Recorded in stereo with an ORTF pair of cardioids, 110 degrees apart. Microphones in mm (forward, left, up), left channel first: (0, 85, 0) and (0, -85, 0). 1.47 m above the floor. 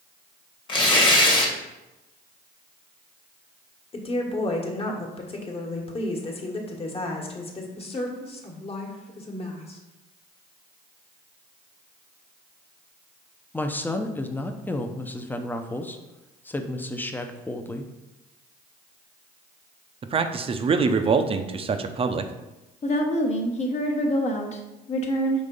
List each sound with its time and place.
0.7 s tearing paper: 25° left, 1.6 m
3.9 s a woman speaking: 30° left, 1.5 m
7.8 s a woman speaking: 35° left, 1.5 m
13.5 s a woman speaking: 10° left, 0.7 m
20.0 s a man speaking: 30° right, 0.6 m
22.8 s a woman speaking: 40° left, 1.1 m